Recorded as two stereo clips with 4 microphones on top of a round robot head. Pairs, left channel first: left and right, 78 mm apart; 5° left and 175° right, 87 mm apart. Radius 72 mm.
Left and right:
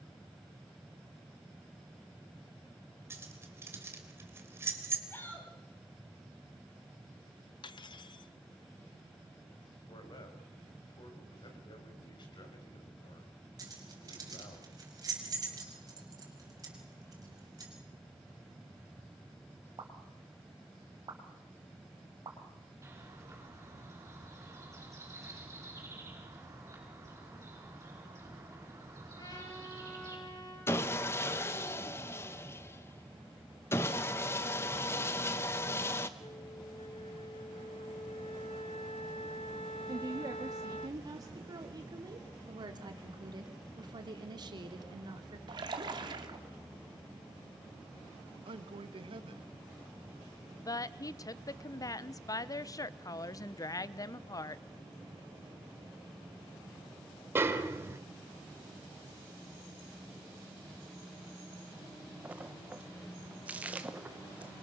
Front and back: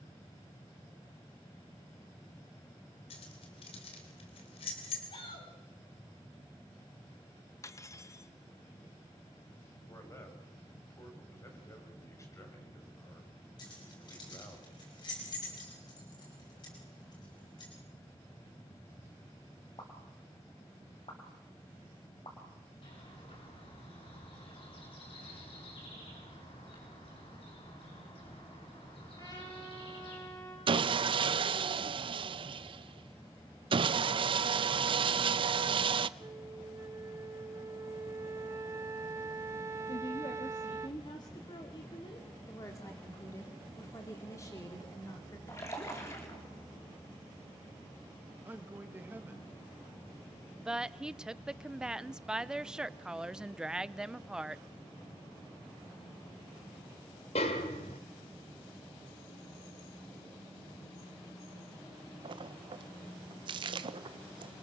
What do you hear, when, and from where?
3.1 s keys jangling: 30° right, 3.5 m
5.1 s a shout: 30° left, 9.5 m
7.6 s cutlery clinking: 60° left, 1.1 m
9.9 s a man speaking: 60° left, 6 m
13.6 s keys jangling: 45° right, 5.5 m
19.8 s a pop: 50° right, 4.5 m
22.8 s a bird: 35° right, 8.5 m
29.2 s a trumpet: 50° left, 8 m
30.7 s sawing: 155° left, 0.7 m
36.2 s a flute: 130° left, 0.6 m
39.9 s a woman speaking: 45° right, 1.6 m
42.5 s a woman speaking: 60° right, 3 m
45.5 s a splash: 60° right, 3 m
48.5 s a man speaking: 105° right, 1.5 m
50.6 s a woman speaking: 105° left, 0.8 m
57.4 s a snare drum: 30° right, 1.7 m
62.2 s a splash: 160° right, 1.1 m